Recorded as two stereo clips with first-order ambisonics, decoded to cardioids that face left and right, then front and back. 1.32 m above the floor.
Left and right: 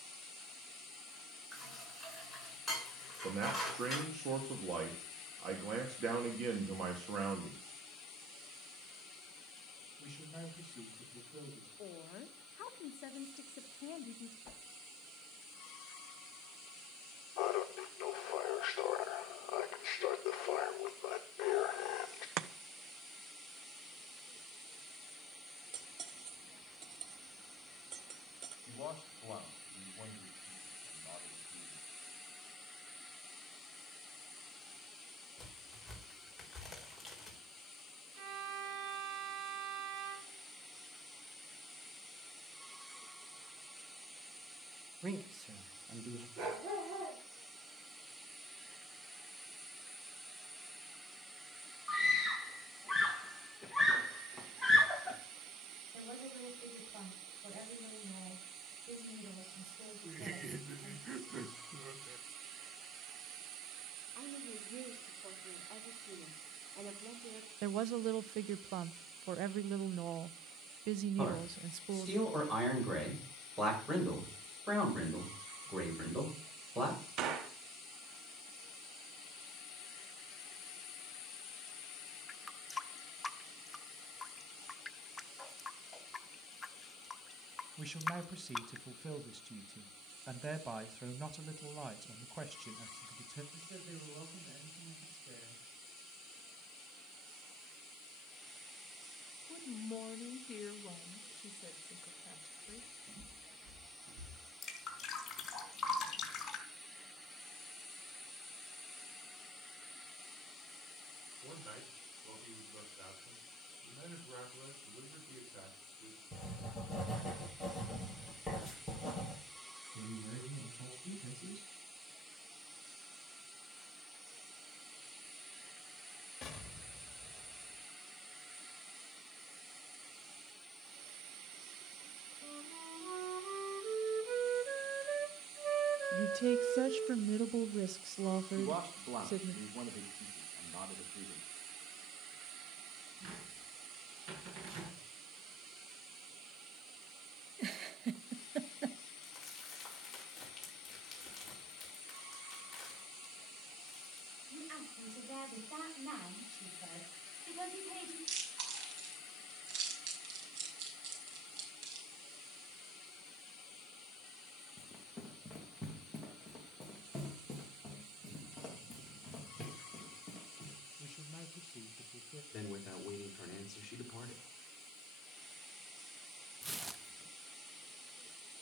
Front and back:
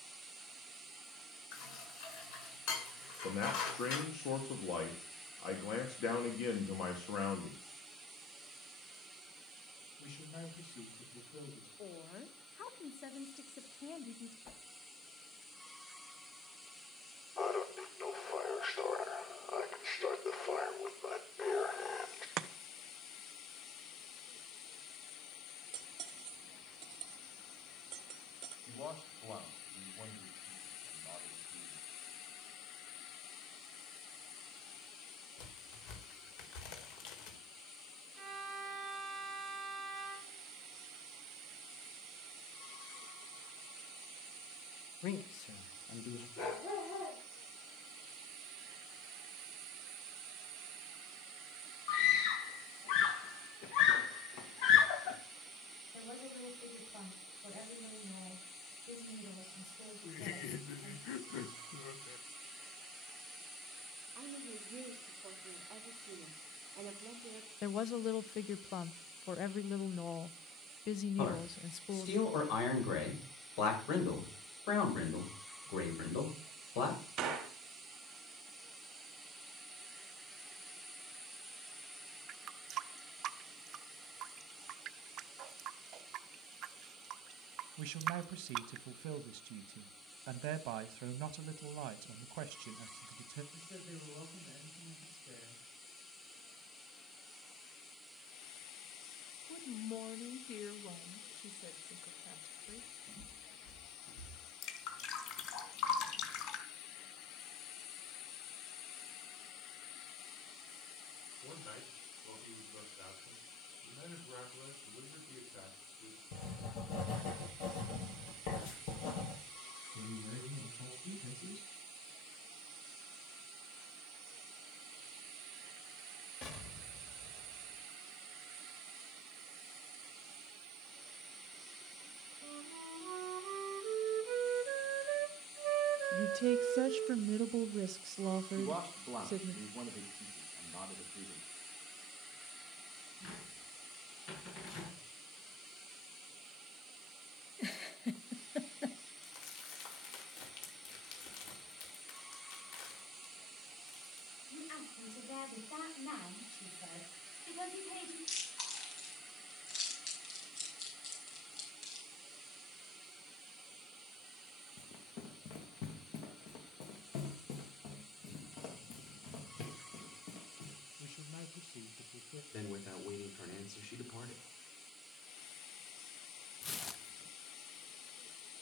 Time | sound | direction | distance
1.5 | dishes clattering | straight ahead | 9 m
3.2 | a man speaking | 35° right | 2.5 m
10.0 | a man speaking | straight ahead | 7.5 m
11.8 | a woman speaking | 50° left | 1.2 m
14.4 | a whoosh | 45° left | 1.3 m
17.4 | laughter | 65° left | 1.2 m
22.4 | chopping | 130° right | 0.8 m
25.7 | cutlery clinking | 140° right | 1.1 m
28.7 | a man speaking | 50° left | 3 m
35.4 | a crack | 5° left | 4.5 m
38.1 | a violin | 100° right | 4 m
45.0 | a man speaking | 20° right | 1.6 m
46.4 | a dog barking | 45° right | 5.5 m
51.9 | a scream | straight ahead | 1.9 m
55.9 | a woman speaking | 45° right | 8 m
60.0 | laughter | 25° right | 1.1 m
64.2 | a woman speaking | 120° right | 2.5 m
67.6 | a woman speaking | 55° right | 0.7 m
71.2 | a man speaking | 10° right | 7.5 m
77.2 | a gunshot | 130° right | 3 m
82.3 | a running tap | 160° left | 0.7 m
87.8 | a man speaking | 170° right | 1.2 m
93.5 | a woman speaking | 55° right | 6.5 m
99.5 | a woman speaking | 20° left | 1.7 m
102.7 | footsteps | 40° right | 8.5 m
104.6 | dripping | 25° left | 3.5 m
111.4 | a man speaking | 35° right | 6.5 m
116.3 | writing | 5° right | 7.5 m
119.9 | a man speaking | 35° right | 10 m
126.4 | an explosion | 40° left | 1.4 m
132.4 | a flute | 140° right | 2 m
136.1 | a woman speaking | 130° right | 0.9 m
138.6 | a man speaking | 90° right | 2.5 m
143.2 | a cupboard door | 50° right | 7.5 m
147.6 | a giggle | 65° right | 0.5 m
149.2 | crumpling | 15° left | 4.5 m
154.5 | a woman speaking | 25° right | 8 m
158.3 | chewing | 60° right | 6 m
164.8 | running footsteps | 5° left | 3.5 m
171.0 | a man speaking | 10° left | 1.2 m
172.5 | a man speaking | 35° left | 3.5 m
176.6 | tearing paper | 15° right | 0.6 m